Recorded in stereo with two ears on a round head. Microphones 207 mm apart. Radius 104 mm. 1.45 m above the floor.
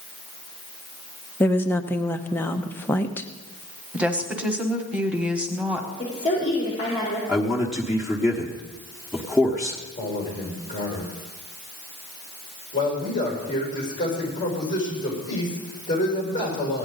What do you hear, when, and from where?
1.4 s a woman speaking: 10° left (ahead or behind), 0.8 m
3.9 s a woman speaking: 5° right (ahead or behind), 1.4 m
6.0 s a woman speaking: 25° left (ahead or behind), 4 m
7.3 s a man speaking: centre (ahead or behind), 1.1 m
10.0 s a man speaking: 20° left (ahead or behind), 5.5 m